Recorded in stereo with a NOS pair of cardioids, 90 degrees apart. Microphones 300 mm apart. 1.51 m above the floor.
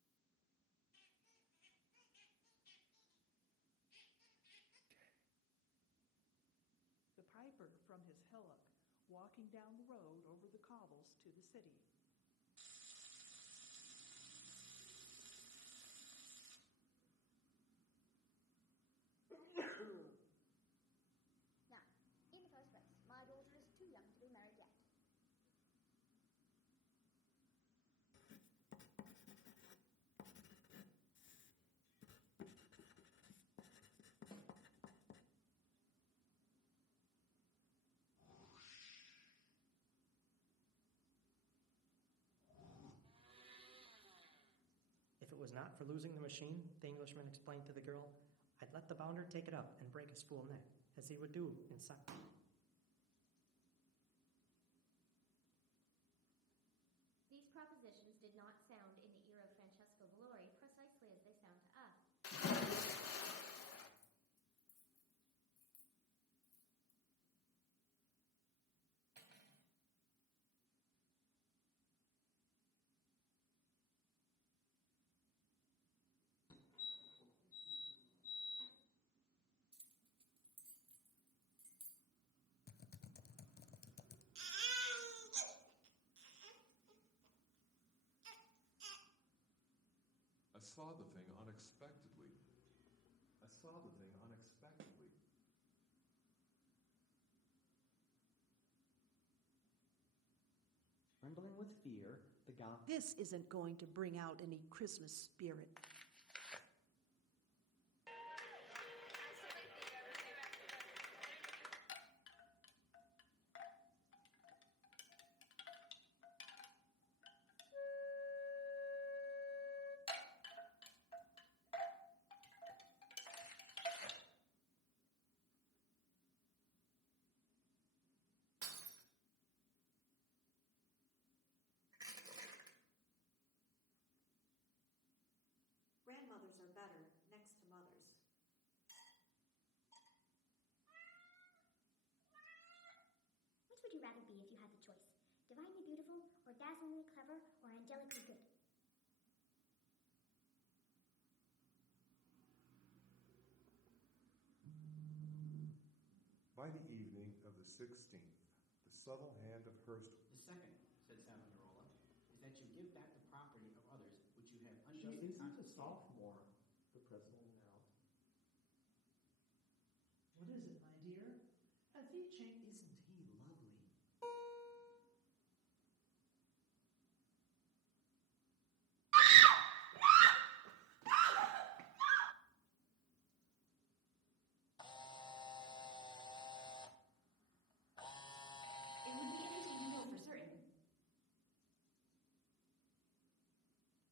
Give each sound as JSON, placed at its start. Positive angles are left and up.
{"t": 0.9, "sound": "a squeak", "azimuth_deg": 35, "distance_m": 2.0}
{"t": 4.9, "sound": "whispering", "azimuth_deg": -35, "distance_m": 0.5}
{"t": 7.2, "sound": "a woman speaking", "azimuth_deg": 70, "distance_m": 0.8}
{"t": 12.6, "sound": "frying", "azimuth_deg": -40, "distance_m": 2.0}
{"t": 19.3, "sound": "a sneeze", "azimuth_deg": 10, "distance_m": 2.5}
{"t": 21.7, "sound": "a woman speaking", "azimuth_deg": 10, "distance_m": 1.0}
{"t": 28.1, "sound": "writing", "azimuth_deg": 40, "distance_m": 0.6}
{"t": 34.3, "sound": "a snare drum", "azimuth_deg": 15, "distance_m": 1.8}
{"t": 38.2, "sound": "a whoosh", "azimuth_deg": 65, "distance_m": 1.5}
{"t": 43.0, "sound": "a blender", "azimuth_deg": -20, "distance_m": 1.1}
{"t": 45.2, "sound": "a man speaking", "azimuth_deg": -55, "distance_m": 0.9}
{"t": 52.1, "sound": "a pop", "azimuth_deg": -60, "distance_m": 1.3}
{"t": 57.3, "sound": "a woman speaking", "azimuth_deg": -55, "distance_m": 1.0}
{"t": 62.2, "sound": "a splash", "azimuth_deg": 50, "distance_m": 1.4}
{"t": 64.0, "sound": "keys jangling", "azimuth_deg": 55, "distance_m": 1.5}
{"t": 69.2, "sound": "cutlery clinking", "azimuth_deg": -35, "distance_m": 2.5}
{"t": 76.5, "sound": "a fire alarm", "azimuth_deg": 15, "distance_m": 3.0}
{"t": 79.7, "sound": "keys jangling", "azimuth_deg": -20, "distance_m": 2.0}
{"t": 82.7, "sound": "typing on a keyboard", "azimuth_deg": 30, "distance_m": 0.6}
{"t": 84.3, "sound": "a baby crying", "azimuth_deg": -45, "distance_m": 1.6}
{"t": 90.5, "sound": "a man speaking", "azimuth_deg": 0, "distance_m": 1.7}
{"t": 93.4, "sound": "a man speaking", "azimuth_deg": 10, "distance_m": 1.8}
{"t": 94.8, "sound": "a snare drum", "azimuth_deg": -40, "distance_m": 0.8}
{"t": 101.2, "sound": "a man speaking", "azimuth_deg": 20, "distance_m": 0.8}
{"t": 102.9, "sound": "a woman speaking", "azimuth_deg": -60, "distance_m": 0.5}
{"t": 105.8, "sound": "tearing paper", "azimuth_deg": 5, "distance_m": 0.5}
{"t": 108.1, "sound": "a clap", "azimuth_deg": 0, "distance_m": 1.3}
{"t": 111.9, "sound": "a chime", "azimuth_deg": 45, "distance_m": 1.1}
{"t": 117.7, "sound": "a flute", "azimuth_deg": 35, "distance_m": 0.7}
{"t": 120.1, "sound": "a chime", "azimuth_deg": 20, "distance_m": 2.0}
{"t": 123.3, "sound": "tearing paper", "azimuth_deg": 25, "distance_m": 2.5}
{"t": 128.6, "sound": "breaking glass", "azimuth_deg": -55, "distance_m": 1.8}
{"t": 131.9, "sound": "crushing", "azimuth_deg": -15, "distance_m": 2.0}
{"t": 136.1, "sound": "a woman speaking", "azimuth_deg": 10, "distance_m": 2.5}
{"t": 138.9, "sound": "cutlery clinking", "azimuth_deg": 10, "distance_m": 2.0}
{"t": 140.9, "sound": "a cat meowing", "azimuth_deg": -65, "distance_m": 2.0}
{"t": 143.7, "sound": "a woman speaking", "azimuth_deg": 40, "distance_m": 1.3}
{"t": 148.1, "sound": "breaking glass", "azimuth_deg": -35, "distance_m": 2.5}
{"t": 154.6, "sound": "a phone buzzing", "azimuth_deg": -60, "distance_m": 0.6}
{"t": 156.6, "sound": "a man speaking", "azimuth_deg": -10, "distance_m": 1.5}
{"t": 160.3, "sound": "a man speaking", "azimuth_deg": 15, "distance_m": 3.0}
{"t": 164.9, "sound": "a woman speaking", "azimuth_deg": 55, "distance_m": 1.2}
{"t": 170.3, "sound": "a woman speaking", "azimuth_deg": -70, "distance_m": 2.0}
{"t": 172.6, "sound": "a man speaking", "azimuth_deg": 45, "distance_m": 1.9}
{"t": 174.2, "sound": "a guitar", "azimuth_deg": 10, "distance_m": 2.5}
{"t": 179.1, "sound": "a scream", "azimuth_deg": -70, "distance_m": 0.5}
{"t": 184.8, "sound": "a camera shutter", "azimuth_deg": 15, "distance_m": 0.9}
{"t": 189.1, "sound": "a woman speaking", "azimuth_deg": -65, "distance_m": 2.5}